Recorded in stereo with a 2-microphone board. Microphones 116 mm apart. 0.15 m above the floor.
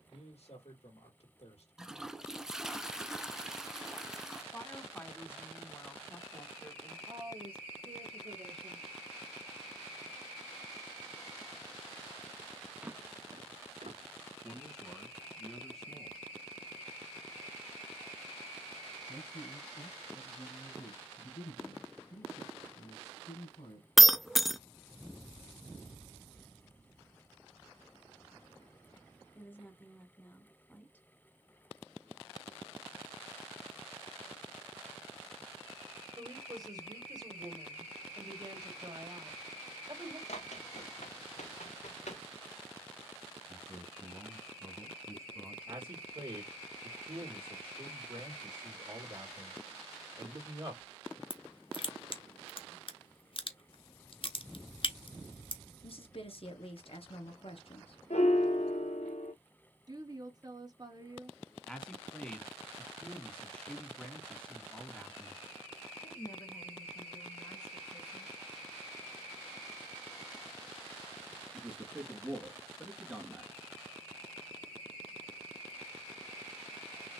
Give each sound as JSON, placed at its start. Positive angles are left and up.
{"t": 0.1, "sound": "a man speaking", "side_deg": 65, "distance_m": 3.5}
{"t": 1.8, "sound": "a toilet flushing", "side_deg": -5, "distance_m": 0.7}
{"t": 4.5, "sound": "a woman speaking", "side_deg": 15, "distance_m": 1.6}
{"t": 7.1, "sound": "a woman speaking", "side_deg": -50, "distance_m": 2.5}
{"t": 12.8, "sound": "footsteps", "side_deg": -10, "distance_m": 0.8}
{"t": 14.4, "sound": "a man speaking", "side_deg": 0, "distance_m": 1.9}
{"t": 19.1, "sound": "a man speaking", "side_deg": 60, "distance_m": 2.5}
{"t": 24.0, "sound": "breaking glass", "side_deg": 0, "distance_m": 0.5}
{"t": 29.4, "sound": "a woman speaking", "side_deg": 15, "distance_m": 1.1}
{"t": 36.2, "sound": "a woman speaking", "side_deg": -35, "distance_m": 3.5}
{"t": 40.3, "sound": "running footsteps", "side_deg": 75, "distance_m": 2.5}
{"t": 43.5, "sound": "a man speaking", "side_deg": -25, "distance_m": 1.7}
{"t": 45.7, "sound": "a man speaking", "side_deg": -45, "distance_m": 3.0}
{"t": 51.3, "sound": "crushing", "side_deg": 50, "distance_m": 0.9}
{"t": 55.8, "sound": "a woman speaking", "side_deg": 55, "distance_m": 2.0}
{"t": 58.1, "sound": "a piano", "side_deg": 75, "distance_m": 1.0}
{"t": 59.9, "sound": "a woman speaking", "side_deg": -35, "distance_m": 1.9}
{"t": 61.7, "sound": "a man speaking", "side_deg": 10, "distance_m": 1.7}
{"t": 66.0, "sound": "a woman speaking", "side_deg": 35, "distance_m": 2.5}
{"t": 71.5, "sound": "a man speaking", "side_deg": -10, "distance_m": 2.0}